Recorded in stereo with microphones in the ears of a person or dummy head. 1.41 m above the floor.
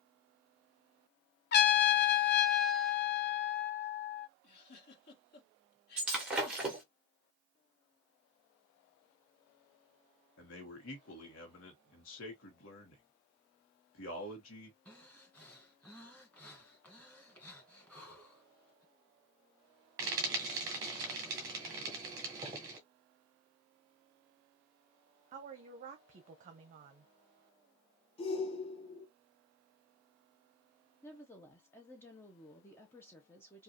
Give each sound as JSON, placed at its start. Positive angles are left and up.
{"t": 1.5, "sound": "a trumpet", "side_deg": 50, "distance_m": 0.6}
{"t": 4.4, "sound": "a giggle", "side_deg": 55, "distance_m": 1.8}
{"t": 6.0, "sound": "breaking glass", "side_deg": -5, "distance_m": 1.3}
{"t": 10.4, "sound": "a man speaking", "side_deg": 75, "distance_m": 1.1}
{"t": 14.8, "sound": "breathing", "side_deg": 5, "distance_m": 2.0}
{"t": 20.0, "sound": "frying", "side_deg": -20, "distance_m": 1.3}
{"t": 25.3, "sound": "a woman speaking", "side_deg": -40, "distance_m": 0.8}
{"t": 28.2, "sound": "a shout", "side_deg": 30, "distance_m": 1.3}
{"t": 31.0, "sound": "a woman speaking", "side_deg": 15, "distance_m": 0.7}